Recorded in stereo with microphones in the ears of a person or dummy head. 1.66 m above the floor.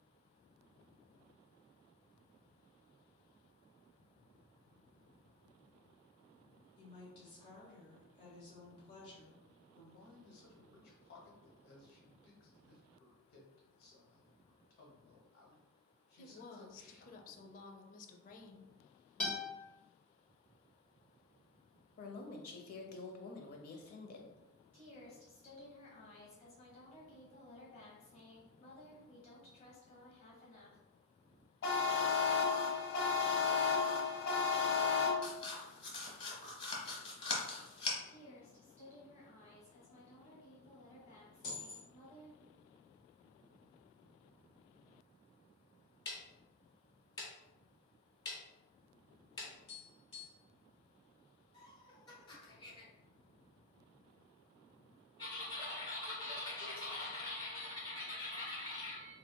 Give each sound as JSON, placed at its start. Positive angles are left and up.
{"t": 6.8, "sound": "a woman speaking", "side_deg": 35, "distance_m": 1.4}
{"t": 9.8, "sound": "a man speaking", "side_deg": 75, "distance_m": 1.2}
{"t": 16.2, "sound": "a woman speaking", "side_deg": 45, "distance_m": 0.5}
{"t": 19.2, "sound": "a guitar", "side_deg": 5, "distance_m": 1.3}
{"t": 22.0, "sound": "a woman speaking", "side_deg": 55, "distance_m": 0.6}
{"t": 24.7, "sound": "a woman speaking", "side_deg": 45, "distance_m": 1.4}
{"t": 31.6, "sound": "a buzzer", "side_deg": 75, "distance_m": 1.0}
{"t": 35.2, "sound": "scissors", "side_deg": 30, "distance_m": 0.9}
{"t": 38.1, "sound": "a woman speaking", "side_deg": 45, "distance_m": 1.9}
{"t": 41.4, "sound": "a dropped coin", "side_deg": 50, "distance_m": 1.4}
{"t": 46.0, "sound": "ticking", "side_deg": 30, "distance_m": 0.7}
{"t": 49.7, "sound": "tapping", "side_deg": 40, "distance_m": 1.5}
{"t": 51.5, "sound": "laughter", "side_deg": 30, "distance_m": 1.5}
{"t": 55.2, "sound": "typing on a keyboard", "side_deg": 25, "distance_m": 2.0}